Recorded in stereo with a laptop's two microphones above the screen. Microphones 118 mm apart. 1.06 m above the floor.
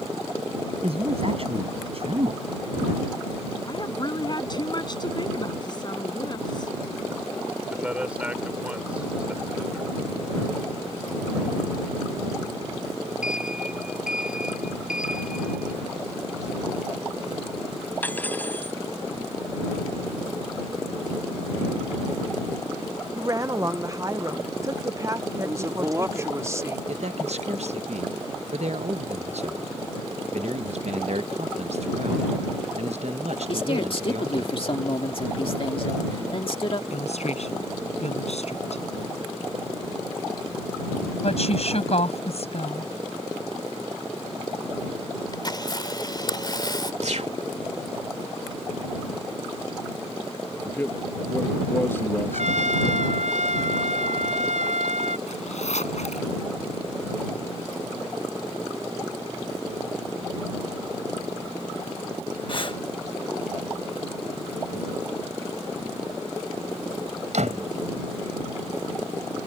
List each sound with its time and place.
0.8 s a man speaking: 55° right (ahead or behind)
3.7 s a woman speaking: 40° left (ahead or behind)
7.7 s a man speaking: 10° right (ahead or behind)
13.2 s a sliding door: 5° right (ahead or behind)
18.0 s cutlery clinking: 15° left (ahead or behind)
23.1 s a woman speaking: 30° right (ahead or behind)
25.4 s a man speaking: 25° right (ahead or behind)
26.9 s a man speaking: 70° right (ahead or behind)
33.5 s a man speaking: 50° left (ahead or behind)
36.9 s a woman speaking: 70° left (ahead or behind)
41.2 s a woman speaking: 65° left (ahead or behind)
45.3 s a camera shutter: 35° left (ahead or behind)
47.0 s a gunshot: 75° right (ahead or behind)
50.6 s a man speaking: 20° left (ahead or behind)
52.3 s a trumpet: 75° right (ahead or behind)
55.3 s a zipper: 80° left
62.5 s breathing: 45° left (ahead or behind)
67.3 s a door slam: 85° right